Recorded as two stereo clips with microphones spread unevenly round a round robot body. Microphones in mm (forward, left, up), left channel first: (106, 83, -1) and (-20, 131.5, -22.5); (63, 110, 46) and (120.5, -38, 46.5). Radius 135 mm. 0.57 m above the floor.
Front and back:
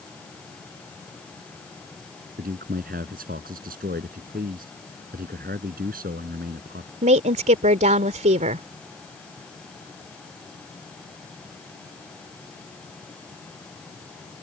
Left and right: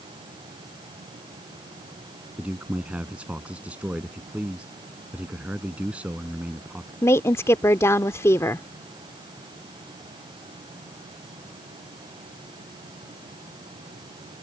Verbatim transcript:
The Duke might have his foxes destroyed if he pleased, but he could hardly do so and remain a pup. Mate and skipper down with fever.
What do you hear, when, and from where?
2.4 s a man speaking: 155° right
7.0 s a woman speaking: 175° right